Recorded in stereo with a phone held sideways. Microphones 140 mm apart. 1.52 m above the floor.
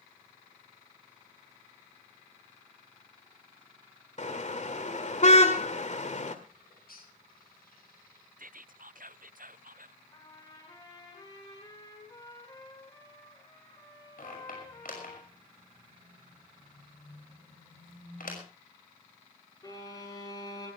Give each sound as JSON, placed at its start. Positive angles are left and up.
{"t": 4.2, "sound": "a car horn", "side_deg": 50, "distance_m": 2.0}
{"t": 6.5, "sound": "a bird", "side_deg": 90, "distance_m": 7.5}
{"t": 8.4, "sound": "whispering", "side_deg": -70, "distance_m": 0.7}
{"t": 10.1, "sound": "a trumpet", "side_deg": 25, "distance_m": 7.0}
{"t": 14.2, "sound": "a squeak", "side_deg": 75, "distance_m": 6.0}
{"t": 19.6, "sound": "a violin", "side_deg": 25, "distance_m": 9.5}